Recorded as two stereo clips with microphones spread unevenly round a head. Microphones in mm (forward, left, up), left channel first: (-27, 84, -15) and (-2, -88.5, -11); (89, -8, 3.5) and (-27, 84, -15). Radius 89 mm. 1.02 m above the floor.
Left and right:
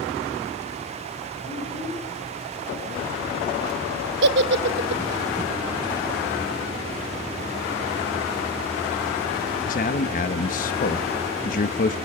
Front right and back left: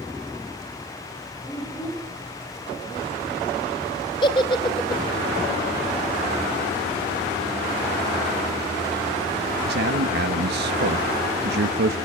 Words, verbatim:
Adam Adams spoke during close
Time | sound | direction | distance
1.4 | a child speaking | 50° left | 4.5 m
4.2 | a giggle | 105° right | 1.0 m
9.7 | a man speaking | 140° left | 0.9 m